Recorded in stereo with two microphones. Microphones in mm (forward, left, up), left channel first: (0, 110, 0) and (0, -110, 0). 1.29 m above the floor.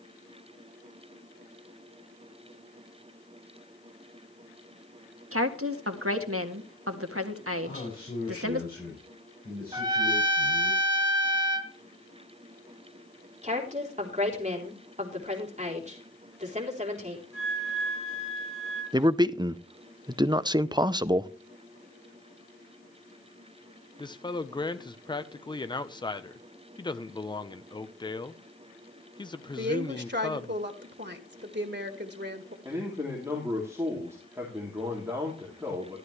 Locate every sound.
5.3 s a woman speaking: 85° right, 1.5 m
7.6 s a man speaking: 45° left (ahead or behind), 7 m
9.7 s a trumpet: 20° right (ahead or behind), 1.1 m
13.4 s a woman speaking: 30° right (ahead or behind), 3.5 m
17.3 s a flute: 75° left (ahead or behind), 7.5 m
18.9 s a man speaking: 20° right (ahead or behind), 0.6 m
24.0 s a man speaking: 20° left (ahead or behind), 0.9 m
29.6 s a woman speaking: 50° right (ahead or behind), 1.8 m
32.6 s a man speaking: 10° right (ahead or behind), 3.5 m